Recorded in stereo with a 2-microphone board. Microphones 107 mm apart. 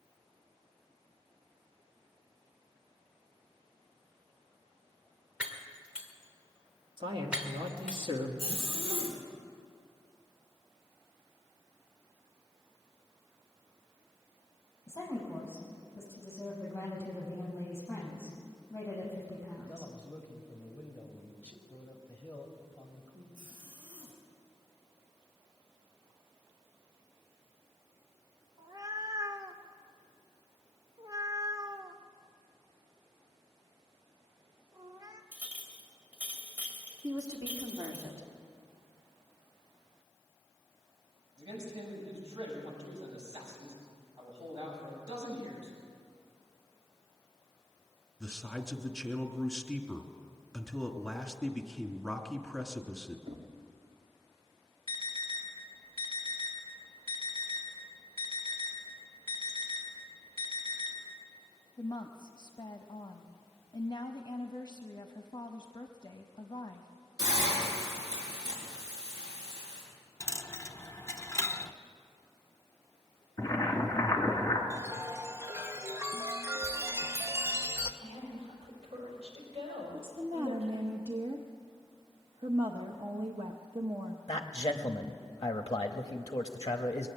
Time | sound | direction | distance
5.4 | breaking glass | 10° right (ahead or behind) | 1.8 m
7.0 | a man speaking | 50° right (ahead or behind) | 2 m
8.4 | a zipper | 55° right (ahead or behind) | 2.5 m
14.9 | a woman speaking | 25° left (ahead or behind) | 6 m
19.7 | a man speaking | 15° left (ahead or behind) | 2 m
23.3 | a zipper | 15° left (ahead or behind) | 5 m
28.6 | a cat meowing | 35° right (ahead or behind) | 0.9 m
35.3 | a clink | 15° right (ahead or behind) | 2.5 m
37.0 | a woman speaking | 30° right (ahead or behind) | 2 m
41.4 | a man speaking | 40° right (ahead or behind) | 6.5 m
48.2 | a man speaking | centre (ahead or behind) | 1.3 m
53.3 | knocking | 65° right (ahead or behind) | 1.5 m
54.9 | an alarm | 70° right (ahead or behind) | 3 m
61.8 | a woman speaking | 40° left (ahead or behind) | 0.9 m
67.2 | a hiss | 35° right (ahead or behind) | 5.5 m
70.2 | a dropped coin | 25° left (ahead or behind) | 0.7 m
73.4 | boiling | 30° left (ahead or behind) | 2 m
74.7 | a chime | 25° right (ahead or behind) | 0.8 m
78.0 | a woman speaking | 70° right (ahead or behind) | 4.5 m
79.9 | a woman speaking | 50° right (ahead or behind) | 0.8 m
84.3 | a man speaking | 35° left (ahead or behind) | 1.0 m